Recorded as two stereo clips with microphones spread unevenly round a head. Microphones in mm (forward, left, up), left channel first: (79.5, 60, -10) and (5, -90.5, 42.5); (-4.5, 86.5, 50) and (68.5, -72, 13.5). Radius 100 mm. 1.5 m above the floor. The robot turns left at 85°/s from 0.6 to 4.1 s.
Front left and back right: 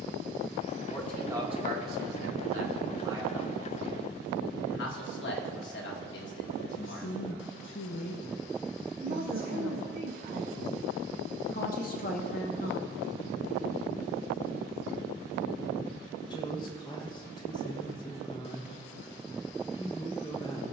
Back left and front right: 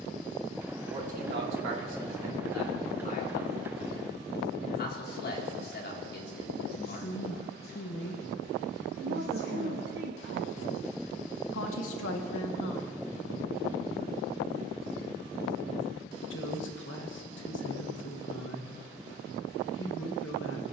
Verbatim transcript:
Fourteen dogs' carcasses had been left tied up on the hill, and massive sleds set up against it as a mark. Too late. Another old pig passed him. Haughty Stripe ran home. Joe's clasped his hands in pride. He would go that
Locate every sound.
0.9 s a man speaking: 5° right, 2.5 m; by 7.1 s 85° left, 2.5 m
6.7 s a woman speaking: 85° left, 1.3 m
9.0 s a woman speaking: 90° right, 1.1 m
11.5 s a woman speaking: 110° left, 1.6 m
16.3 s a woman speaking: 140° left, 1.2 m